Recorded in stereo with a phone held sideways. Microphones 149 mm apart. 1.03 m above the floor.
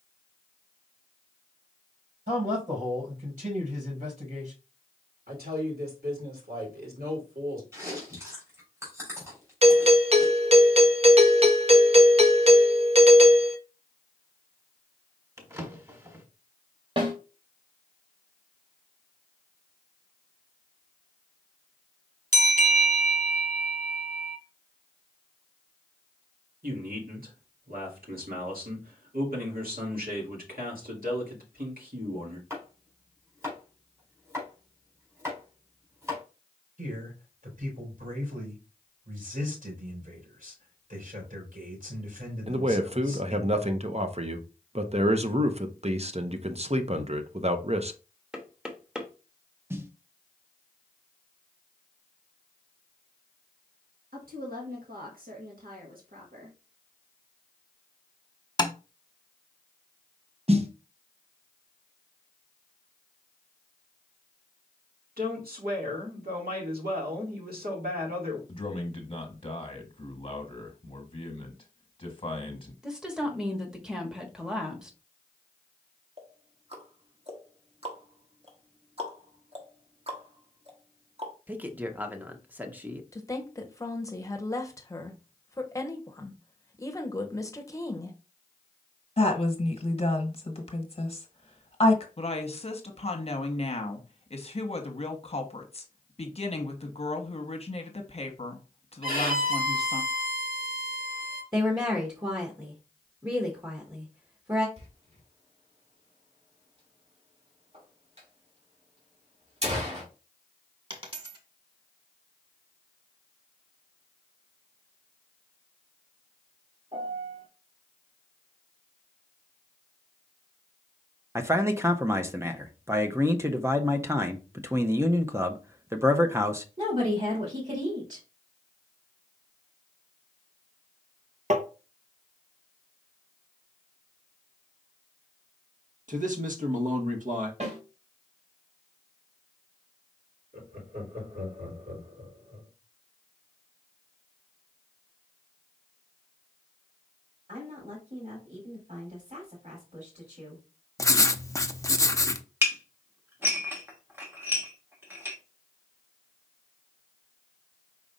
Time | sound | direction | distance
2.3 | a man speaking | 65° right (ahead or behind) | 4 m
5.3 | a woman speaking | 85° right | 3 m
7.7 | chewing | 20° right (ahead or behind) | 3 m
9.6 | a doorbell | 45° right (ahead or behind) | 0.8 m
15.4 | a drawer | 20° right (ahead or behind) | 1.3 m
17.0 | a snare drum | 35° right (ahead or behind) | 2.0 m
22.3 | a bell | 60° right (ahead or behind) | 1.9 m
26.6 | a man speaking | 75° right (ahead or behind) | 2.5 m
32.5 | chopping | 20° right (ahead or behind) | 3.5 m
36.8 | a man speaking | 65° right (ahead or behind) | 4 m
42.5 | a man speaking | 45° right (ahead or behind) | 0.7 m
48.3 | knocking | 5° right (ahead or behind) | 1.0 m
49.7 | a snare drum | 15° right (ahead or behind) | 0.6 m
54.1 | a woman speaking | 75° right (ahead or behind) | 1.5 m
58.6 | tapping | 30° left (ahead or behind) | 0.6 m
60.5 | a snare drum | 40° right (ahead or behind) | 0.7 m
65.2 | a woman speaking | 85° right | 2 m
68.5 | a man speaking | 40° left (ahead or behind) | 1.3 m
72.8 | a woman speaking | 5° right (ahead or behind) | 1.3 m
76.2 | ticking | 45° right (ahead or behind) | 1.3 m
81.5 | a man speaking | 10° right (ahead or behind) | 0.9 m
83.1 | a woman speaking | 20° left (ahead or behind) | 0.9 m
89.2 | a woman speaking | 40° left (ahead or behind) | 1.2 m
92.2 | a woman speaking | 45° left (ahead or behind) | 1.0 m
99.0 | a violin | 85° right | 1.7 m
101.5 | a woman speaking | 25° right (ahead or behind) | 1.1 m
104.8 | a door slam | 45° right (ahead or behind) | 2.0 m
110.9 | a dropped coin | 35° right (ahead or behind) | 1.7 m
116.9 | a piano | 55° right (ahead or behind) | 2.5 m
121.3 | a man speaking | 20° right (ahead or behind) | 0.6 m
126.8 | a woman speaking | 55° right (ahead or behind) | 2 m
131.5 | tapping | 55° right (ahead or behind) | 0.6 m
136.1 | a man speaking | 60° right (ahead or behind) | 1.3 m
137.6 | a snare drum | 50° right (ahead or behind) | 4 m
140.5 | laughter | 80° right | 3 m
147.5 | a woman speaking | 55° right (ahead or behind) | 2.5 m
151.0 | writing | 20° left (ahead or behind) | 0.5 m
152.6 | dishes clattering | 15° right (ahead or behind) | 1.2 m